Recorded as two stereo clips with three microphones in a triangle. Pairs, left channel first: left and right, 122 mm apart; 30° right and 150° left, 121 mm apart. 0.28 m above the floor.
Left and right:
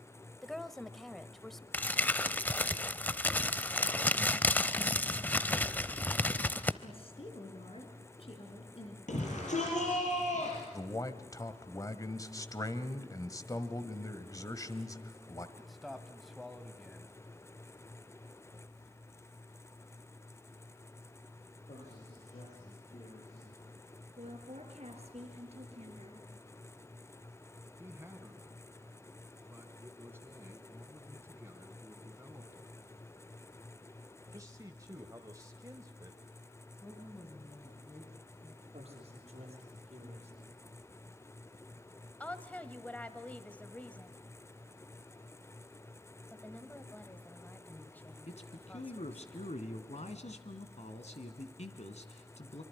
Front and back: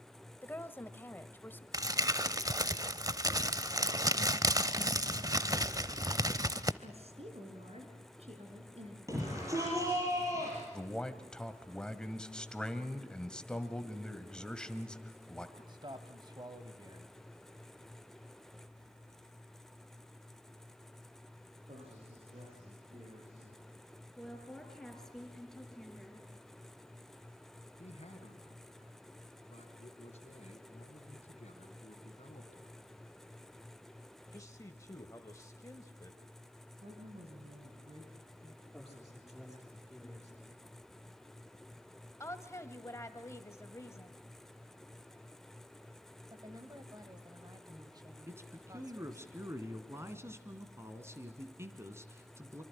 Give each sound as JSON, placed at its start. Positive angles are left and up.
{"t": 0.4, "sound": "a woman speaking", "azimuth_deg": 5, "distance_m": 1.0}
{"t": 1.7, "sound": "crumpling", "azimuth_deg": 150, "distance_m": 0.7}
{"t": 6.8, "sound": "a woman speaking", "azimuth_deg": 125, "distance_m": 4.5}
{"t": 9.1, "sound": "a shout", "azimuth_deg": 85, "distance_m": 6.0}
{"t": 10.7, "sound": "a man speaking", "azimuth_deg": 50, "distance_m": 1.5}
{"t": 15.6, "sound": "a man speaking", "azimuth_deg": 180, "distance_m": 1.5}
{"t": 21.7, "sound": "a man speaking", "azimuth_deg": 115, "distance_m": 8.5}
{"t": 24.2, "sound": "a woman speaking", "azimuth_deg": -115, "distance_m": 4.5}
{"t": 27.8, "sound": "a man speaking", "azimuth_deg": -20, "distance_m": 3.0}
{"t": 34.3, "sound": "a man speaking", "azimuth_deg": -60, "distance_m": 1.1}
{"t": 36.8, "sound": "a woman speaking", "azimuth_deg": 160, "distance_m": 2.5}
{"t": 38.7, "sound": "a man speaking", "azimuth_deg": -120, "distance_m": 9.5}
{"t": 42.2, "sound": "a woman speaking", "azimuth_deg": 20, "distance_m": 1.3}
{"t": 46.3, "sound": "a woman speaking", "azimuth_deg": 155, "distance_m": 1.6}
{"t": 48.3, "sound": "a man speaking", "azimuth_deg": 85, "distance_m": 2.0}